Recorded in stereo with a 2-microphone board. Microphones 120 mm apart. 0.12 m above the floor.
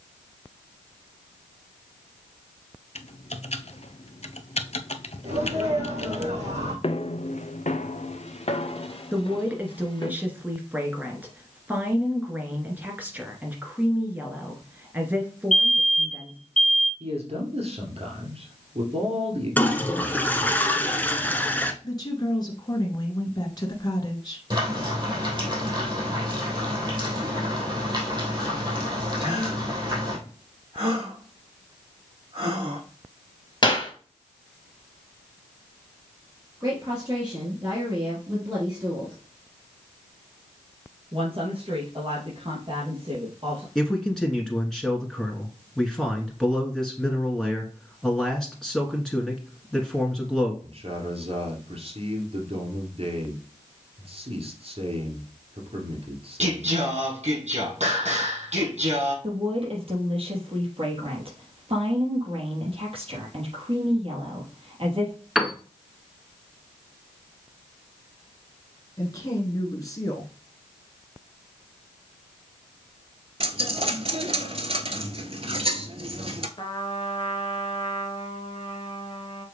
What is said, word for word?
The wood is deliciously fragrant, fine in grain and texture, and creamy yellow, as if formed of condensed. He has done this sometimes, with all the... The two girls accordingly went back to the cottage. Great prostration, diarrhea with bloody stools. Once on the street, a lively confab ensued. Also, if we continue to unshell the kernel, we find, below this mineral layer, a last silken tunic that forms a globe. Shahrazad perceived the dawn of day, and ceased saying her permitted say. Good job, good job, good job. The wood is deliciously fragrant, fine in grain and texture, and creamy yellow, as if... And King knew Lucille.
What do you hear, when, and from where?
3.0 s typing on a keyboard: 65° left (ahead or behind), 0.6 m
5.2 s a sneeze: 65° right (ahead or behind), 4 m
6.8 s footsteps: 55° left (ahead or behind), 0.6 m; by 10.1 s 40° left (ahead or behind), 1.6 m
9.1 s a woman speaking: 15° right (ahead or behind), 1.8 m
15.5 s a fire alarm: 55° right (ahead or behind), 4.5 m
17.0 s a man speaking: 60° right (ahead or behind), 2 m
19.6 s a toilet flushing: 15° left (ahead or behind), 0.9 m
21.8 s a woman speaking: 35° left (ahead or behind), 1.4 m
24.5 s frying: 40° right (ahead or behind), 3 m
29.2 s a gasp: 50° right (ahead or behind), 5 m
33.6 s a clap: 40° left (ahead or behind), 2 m
36.6 s a woman speaking: 30° right (ahead or behind), 2.5 m
41.1 s a woman speaking: 50° right (ahead or behind), 2.5 m
43.8 s a man speaking: 5° left (ahead or behind), 1.2 m
50.6 s a man speaking: 55° right (ahead or behind), 2.5 m
56.4 s singing: 70° right (ahead or behind), 4.5 m
59.2 s a woman speaking: 50° right (ahead or behind), 3.5 m
65.3 s a piano: centre (ahead or behind), 1.3 m
69.0 s a woman speaking: 30° left (ahead or behind), 1.2 m
73.4 s a dropped coin: 55° right (ahead or behind), 0.9 m
76.6 s a trumpet: 45° left (ahead or behind), 1.3 m